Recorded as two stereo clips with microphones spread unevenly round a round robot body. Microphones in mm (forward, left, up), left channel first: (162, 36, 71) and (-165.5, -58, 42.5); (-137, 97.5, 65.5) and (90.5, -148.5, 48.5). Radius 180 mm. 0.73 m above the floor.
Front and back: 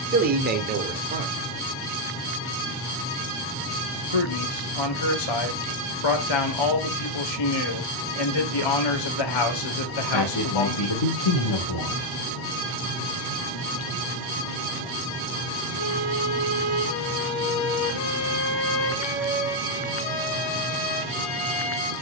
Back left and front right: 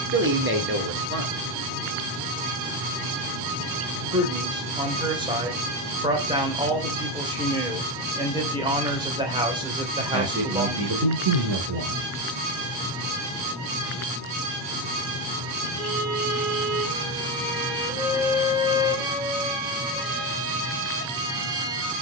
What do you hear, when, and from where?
0.1 s a man speaking: 100° right, 2.5 m
4.1 s a man speaking: 30° left, 2.5 m
10.0 s a man speaking: straight ahead, 3 m
15.8 s a violin: 30° left, 3 m